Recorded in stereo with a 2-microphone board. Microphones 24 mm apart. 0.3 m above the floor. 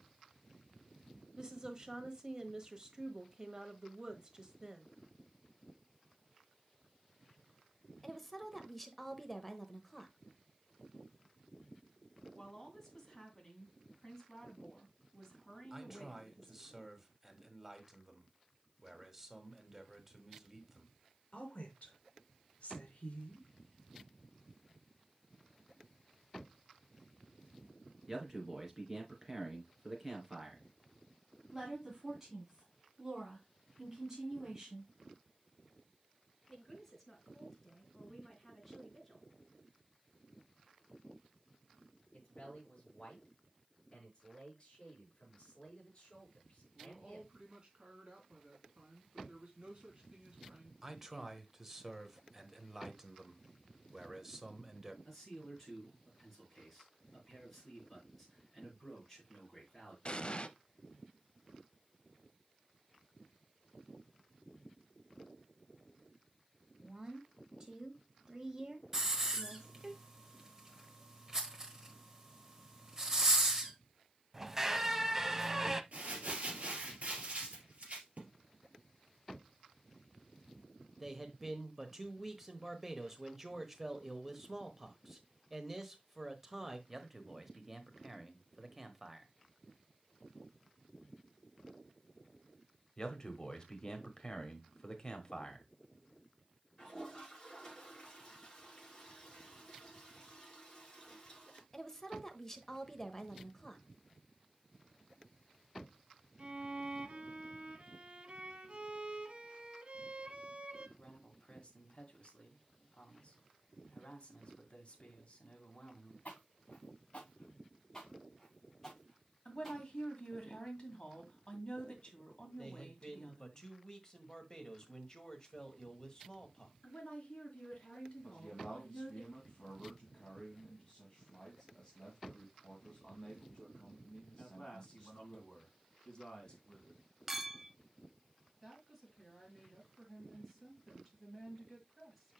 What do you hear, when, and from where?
1.4 s a woman speaking: 30° right (ahead or behind), 1.3 m
8.0 s a woman speaking: 5° left (ahead or behind), 0.9 m
12.3 s a woman speaking: 15° left (ahead or behind), 3 m
15.7 s a man speaking: 15° right (ahead or behind), 1.6 m
21.3 s a woman speaking: 55° left (ahead or behind), 3 m
28.1 s a man speaking: 10° right (ahead or behind), 4 m
31.5 s a woman speaking: 15° right (ahead or behind), 2.5 m
36.5 s a woman speaking: 5° left (ahead or behind), 3 m
42.1 s a man speaking: 40° left (ahead or behind), 5 m
46.8 s a man speaking: 40° right (ahead or behind), 3 m
50.8 s a man speaking: 10° right (ahead or behind), 0.9 m
55.0 s a man speaking: 5° left (ahead or behind), 4.5 m
60.0 s an explosion: 45° left (ahead or behind), 0.6 m
66.8 s a woman speaking: 25° right (ahead or behind), 1.2 m
68.9 s a hiss: 15° right (ahead or behind), 1.5 m
74.3 s a squeak: 15° right (ahead or behind), 0.6 m
75.9 s crumpling: 55° right (ahead or behind), 2.5 m
81.0 s a man speaking: 10° right (ahead or behind), 1.0 m
86.9 s a man speaking: 10° right (ahead or behind), 1.3 m
93.0 s a man speaking: 30° left (ahead or behind), 1.4 m
96.8 s a toilet flushing: 25° left (ahead or behind), 5 m
101.7 s a woman speaking: 15° left (ahead or behind), 0.9 m
106.4 s a violin: 40° right (ahead or behind), 1.0 m
111.0 s a man speaking: 45° left (ahead or behind), 2 m
116.2 s footsteps: 75° left (ahead or behind), 2 m; by 119.8 s 5° left (ahead or behind), 5.5 m
119.5 s a woman speaking: 40° left (ahead or behind), 2.5 m
122.6 s a man speaking: 25° left (ahead or behind), 1.5 m
126.8 s a woman speaking: 45° left (ahead or behind), 3 m
128.2 s a man speaking: 20° left (ahead or behind), 2.5 m
134.4 s a man speaking: 35° left (ahead or behind), 3 m
137.3 s a clink: 10° right (ahead or behind), 0.6 m
138.6 s a woman speaking: 5° left (ahead or behind), 6 m